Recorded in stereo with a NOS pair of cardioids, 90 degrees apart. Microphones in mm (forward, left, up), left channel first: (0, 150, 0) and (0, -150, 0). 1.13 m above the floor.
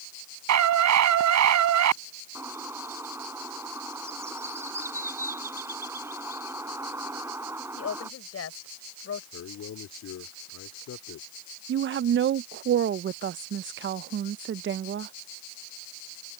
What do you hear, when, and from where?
0.5 s a scream: 65° right
2.4 s a bird: 10° right
7.8 s a woman speaking: 50° left
9.3 s a man speaking: 65° left
11.7 s a woman speaking: 40° right